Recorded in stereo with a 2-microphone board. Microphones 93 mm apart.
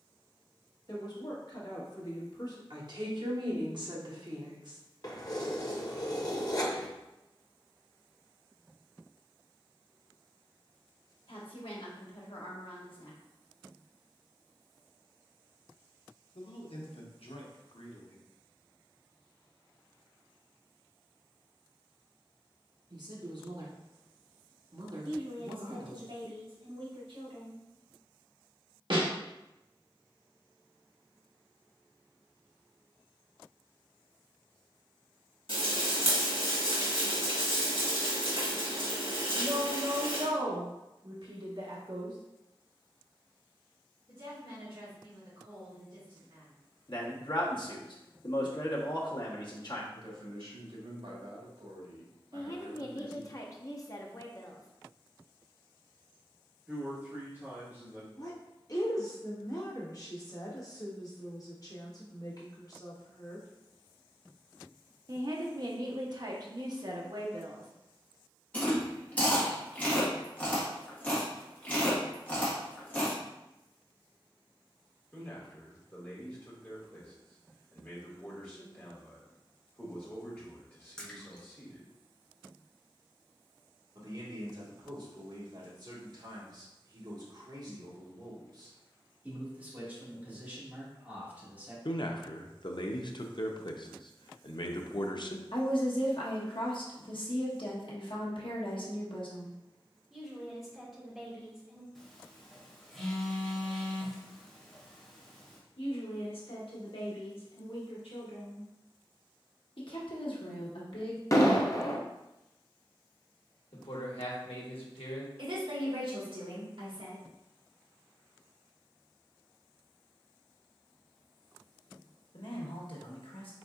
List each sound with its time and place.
0.9 s a woman speaking: 50° left (ahead or behind), 1.3 m
2.7 s a woman speaking: 55° right (ahead or behind), 1.3 m
5.0 s keys jangling: 40° left (ahead or behind), 0.6 m
11.3 s a woman speaking: 70° left (ahead or behind), 1.3 m
16.4 s a man speaking: 85° left, 1.0 m
22.9 s a man speaking: 60° right (ahead or behind), 1.0 m
25.0 s a woman speaking: 80° right, 2 m
28.9 s a snare drum: 60° right (ahead or behind), 1.0 m
35.5 s frying: 80° right, 1.8 m
39.4 s a woman speaking: 60° right (ahead or behind), 0.8 m
44.1 s a woman speaking: 50° right (ahead or behind), 2 m
46.9 s a man speaking: 55° left (ahead or behind), 1.1 m
49.9 s a man speaking: 75° right (ahead or behind), 1.7 m
52.3 s a woman speaking: 40° left (ahead or behind), 0.7 m
56.7 s a man speaking: 20° right (ahead or behind), 1.3 m
58.2 s a woman speaking: 40° left (ahead or behind), 1.4 m
65.1 s a woman speaking: 50° right (ahead or behind), 0.8 m
68.5 s chewing: 15° left (ahead or behind), 1.5 m
75.1 s a man speaking: 20° left (ahead or behind), 1.8 m
81.0 s a splash: 10° left (ahead or behind), 0.9 m
84.0 s a man speaking: 50° right (ahead or behind), 1.7 m
89.2 s a man speaking: 15° right (ahead or behind), 1.9 m
91.8 s a man speaking: 55° left (ahead or behind), 0.5 m
95.5 s a woman speaking: 65° left (ahead or behind), 1.1 m
100.1 s a woman speaking: centre (ahead or behind), 1.8 m
102.0 s a phone buzzing: 5° left (ahead or behind), 1.1 m
105.8 s a woman speaking: 80° left, 1.1 m
109.8 s a woman speaking: 70° left (ahead or behind), 1.3 m
111.3 s an explosion: 35° left (ahead or behind), 0.6 m
113.7 s a man speaking: 80° left, 1.2 m
115.4 s a woman speaking: 70° right (ahead or behind), 1.7 m
122.3 s a man speaking: 70° left (ahead or behind), 1.3 m